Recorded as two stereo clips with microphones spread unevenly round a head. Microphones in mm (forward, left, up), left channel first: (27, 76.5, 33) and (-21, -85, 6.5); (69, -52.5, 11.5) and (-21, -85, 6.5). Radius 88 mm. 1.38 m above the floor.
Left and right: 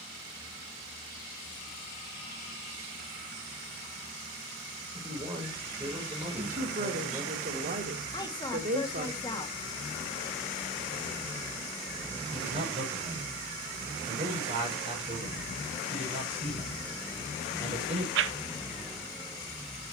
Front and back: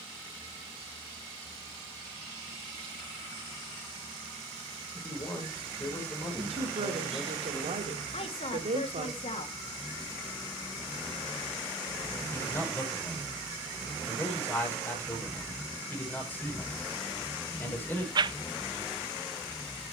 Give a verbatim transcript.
One, there was the money. Two brothers never delighted. I saw it first myself. He did not look at them. And then his eyes passed over. He did not see them. And if anything,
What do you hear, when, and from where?
4.9 s a man speaking: 35° right, 7 m
6.4 s a woman speaking: 155° right, 3.5 m
8.1 s a woman speaking: 5° left, 2.5 m
12.3 s a man speaking: 50° right, 7 m
18.1 s a whoosh: 115° right, 0.7 m